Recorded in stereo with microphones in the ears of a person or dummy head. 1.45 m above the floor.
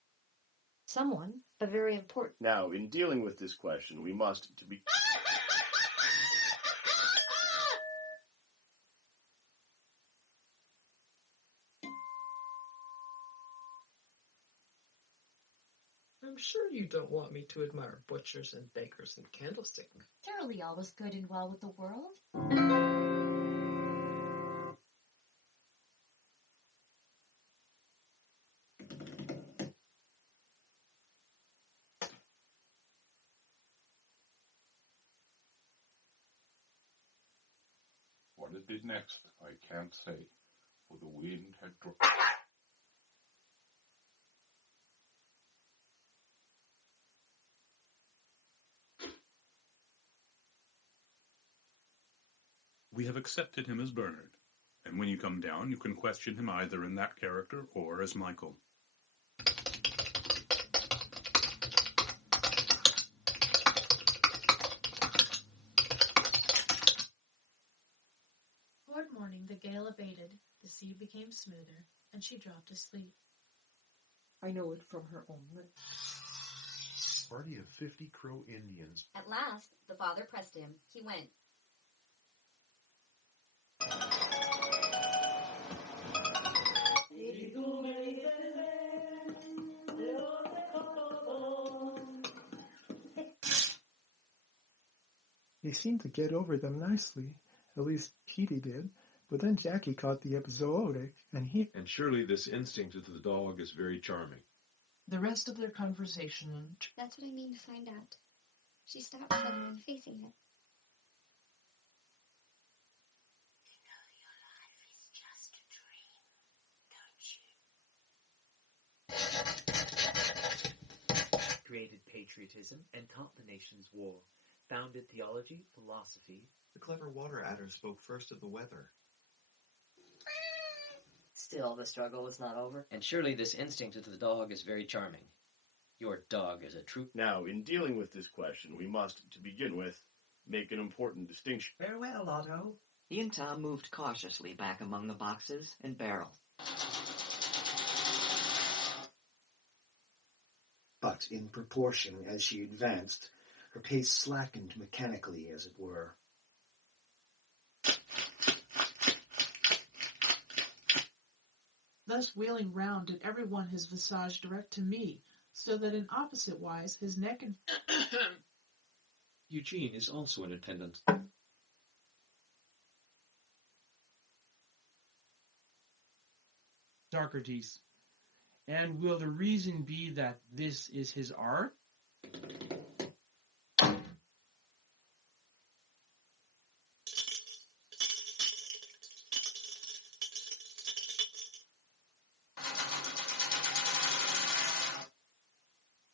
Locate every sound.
0.9 s a woman speaking: 50° right (ahead or behind), 0.5 m; by 2.3 s 30° left (ahead or behind), 1.0 m
2.4 s a man speaking: 15° right (ahead or behind), 0.5 m
4.9 s laughter: 25° left (ahead or behind), 1.0 m
7.2 s a clink: 35° left (ahead or behind), 0.8 m
11.8 s a guitar: 35° left (ahead or behind), 1.0 m
16.2 s a woman speaking: 75° left (ahead or behind), 1.2 m
20.2 s a woman speaking: 20° left (ahead or behind), 1.5 m
22.3 s a piano: 60° left (ahead or behind), 1.1 m
28.8 s tapping: 65° left (ahead or behind), 1.2 m
32.0 s a gunshot: 60° left (ahead or behind), 0.6 m
38.4 s a man speaking: 10° right (ahead or behind), 1.0 m
42.0 s a dog barking: 60° left (ahead or behind), 1.6 m
49.0 s a whoosh: 25° left (ahead or behind), 1.2 m
52.9 s a man speaking: 65° left (ahead or behind), 0.5 m
59.4 s typing on a keyboard: 10° left (ahead or behind), 0.6 m
66.3 s a camera shutter: 60° left (ahead or behind), 0.8 m
68.9 s a woman speaking: 75° left (ahead or behind), 1.5 m
74.4 s a woman speaking: 10° right (ahead or behind), 0.6 m
75.8 s cutlery clinking: 20° left (ahead or behind), 1.5 m
77.3 s a man speaking: 10° left (ahead or behind), 1.0 m
79.1 s a woman speaking: 80° left, 1.3 m
83.8 s a ringtone: 10° left (ahead or behind), 1.2 m
87.1 s laughter: 35° left (ahead or behind), 0.9 m
93.4 s tearing paper: 70° right (ahead or behind), 0.7 m
95.6 s a man speaking: 15° left (ahead or behind), 0.5 m
101.7 s a man speaking: 60° left (ahead or behind), 0.7 m
105.1 s a woman speaking: 15° left (ahead or behind), 1.5 m
107.0 s a woman speaking: 50° left (ahead or behind), 1.0 m
109.3 s dishes clattering: 35° right (ahead or behind), 0.9 m
113.7 s whispering: 45° left (ahead or behind), 1.2 m
119.1 s writing: 25° left (ahead or behind), 0.9 m
121.7 s a man speaking: 40° right (ahead or behind), 0.8 m
126.8 s a man speaking: 65° left (ahead or behind), 1.1 m
130.0 s a cat meowing: 60° left (ahead or behind), 1.5 m
131.3 s a man speaking: 15° left (ahead or behind), 1.1 m
132.9 s a man speaking: 60° left (ahead or behind), 0.8 m
137.1 s a man speaking: 45° left (ahead or behind), 0.7 m
141.8 s a man speaking: 55° left (ahead or behind), 1.2 m
143.1 s a man speaking: centre (ahead or behind), 0.9 m
146.6 s keys jangling: 25° left (ahead or behind), 0.7 m
151.0 s a man speaking: 20° left (ahead or behind), 1.1 m
157.8 s crumpling: 35° right (ahead or behind), 0.6 m
162.1 s a woman speaking: 60° right (ahead or behind), 0.9 m
167.7 s throat clearing: 80° left, 1.0 m
169.5 s a man speaking: 25° right (ahead or behind), 0.6 m
171.1 s knocking: 15° left (ahead or behind), 1.0 m
177.1 s a man speaking: 55° right (ahead or behind), 0.6 m
182.2 s tapping: 15° right (ahead or behind), 0.8 m
183.8 s a door slam: 65° left (ahead or behind), 1.7 m
187.1 s a clink: 60° right (ahead or behind), 0.6 m
192.6 s keys jangling: 60° left (ahead or behind), 1.4 m